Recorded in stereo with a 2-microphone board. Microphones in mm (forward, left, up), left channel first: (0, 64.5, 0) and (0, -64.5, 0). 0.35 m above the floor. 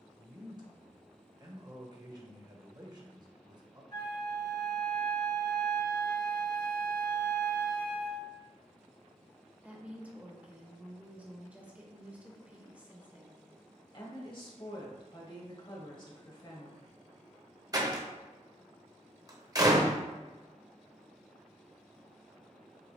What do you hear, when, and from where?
0.2 s a man speaking: 35° right (ahead or behind), 1.1 m
3.9 s a flute: 35° left (ahead or behind), 1.3 m
9.6 s a woman speaking: 10° right (ahead or behind), 0.9 m
13.9 s a woman speaking: 40° left (ahead or behind), 1.3 m
17.7 s a door slam: 30° right (ahead or behind), 0.6 m